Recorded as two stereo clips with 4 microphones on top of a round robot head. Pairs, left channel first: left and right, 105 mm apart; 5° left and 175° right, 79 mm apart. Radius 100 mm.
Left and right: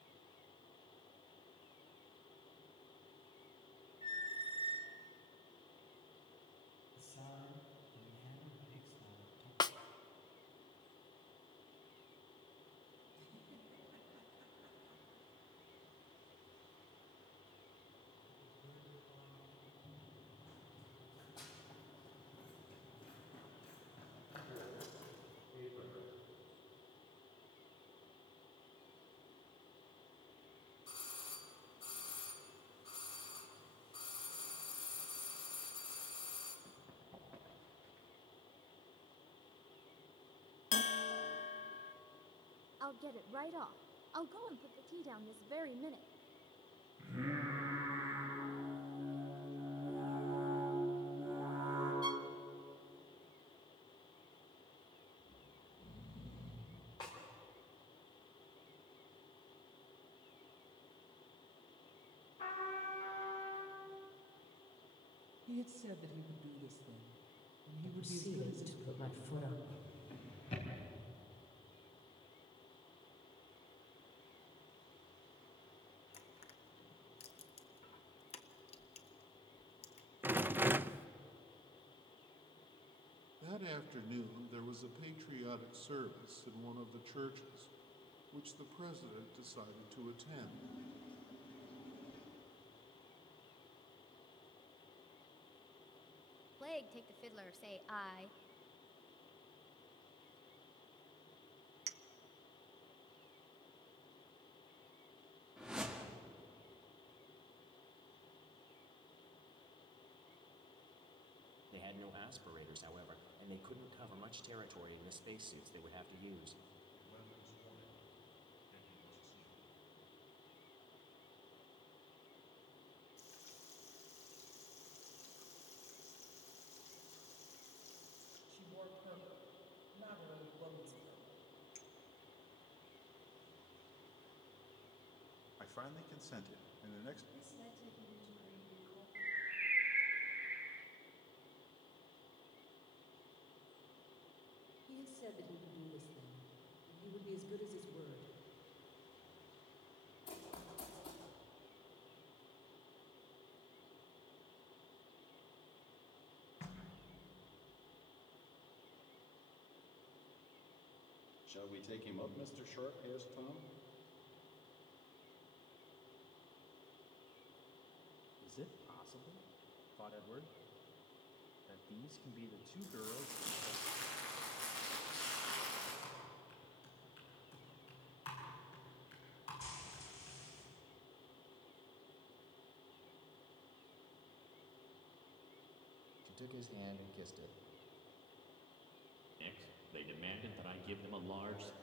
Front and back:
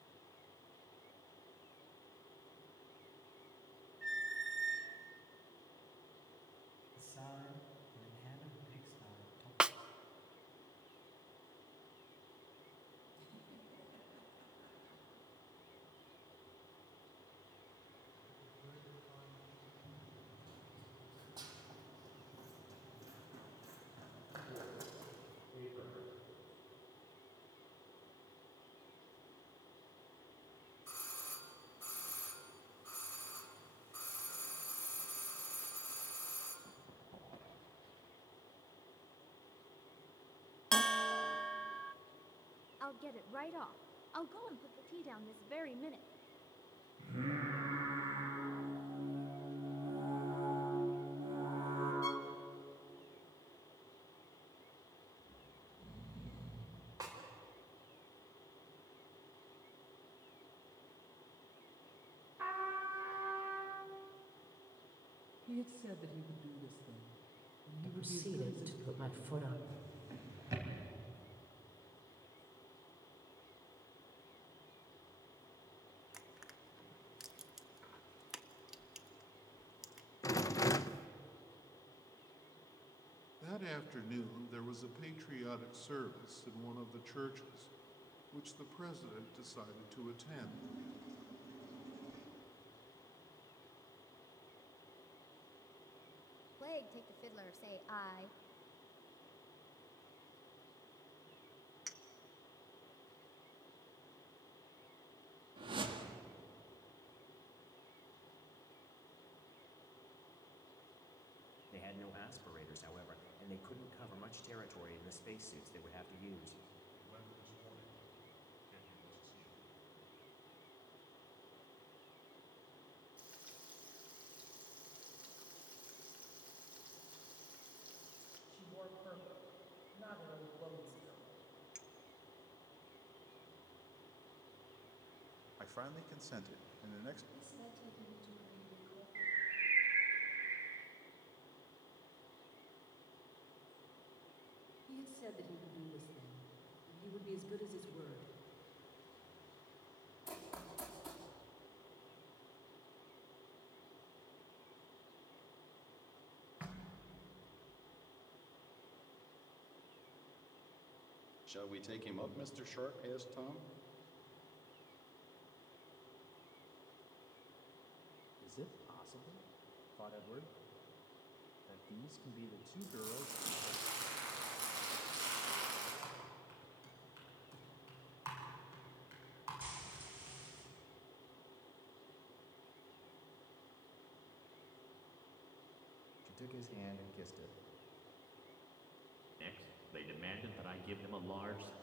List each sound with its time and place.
4.0 s a squeak: 90° left, 0.5 m
7.0 s a man speaking: 75° left, 6.5 m
9.6 s a snare drum: 110° left, 0.6 m
13.2 s a giggle: 160° right, 6 m
18.3 s a man speaking: 115° left, 5 m
19.8 s running footsteps: straight behind, 1.4 m; by 25.5 s 135° left, 4.5 m
24.5 s a man speaking: 135° left, 6.5 m
30.9 s a doorbell: 70° left, 4 m
36.6 s running footsteps: 170° right, 6.5 m; by 38.1 s 165° right, 7 m
40.7 s a bell: 85° left, 0.6 m
42.8 s a woman speaking: 65° right, 0.6 m
47.0 s singing: 160° right, 8 m
52.0 s a violin: 50° right, 1.5 m
55.2 s snoring: 105° left, 9.5 m
57.0 s a snare drum: 145° left, 4.5 m
62.4 s a trumpet: 115° left, 4.5 m
65.5 s a woman speaking: 105° right, 1.3 m
67.8 s a woman speaking: 115° left, 3.5 m
69.7 s a drawer: 135° left, 4 m
76.1 s crushing: 100° left, 1.4 m
80.2 s a rattle: 25° right, 0.7 m
83.4 s a man speaking: 85° right, 1.4 m
90.3 s a splash: 135° left, 5 m
96.6 s a woman speaking: 5° left, 0.8 m
101.9 s a clink: 85° right, 0.7 m
105.6 s a whoosh: 175° right, 1.8 m
111.7 s a man speaking: 55° right, 1.3 m
116.9 s a man speaking: 115° left, 5.5 m
123.2 s frying: 110° left, 3.5 m
128.5 s a woman speaking: 95° right, 4.5 m
131.8 s a clink: 105° left, 1.4 m
135.6 s a man speaking: 145° left, 1.4 m
137.3 s a woman speaking: 165° left, 5 m
139.2 s a bird: 165° right, 0.5 m
144.9 s a woman speaking: 75° left, 3 m
150.3 s running footsteps: 90° left, 5.5 m
156.6 s knocking: 110° left, 3.5 m
161.5 s a man speaking: 95° left, 1.8 m
168.4 s a man speaking: 50° left, 1.1 m
172.8 s crumpling: 150° left, 10 m
176.0 s typing on a keyboard: 130° left, 8 m
179.6 s frying: 115° left, 8 m
186.2 s a man speaking: 50° right, 1.6 m
189.4 s a man speaking: 105° right, 1.9 m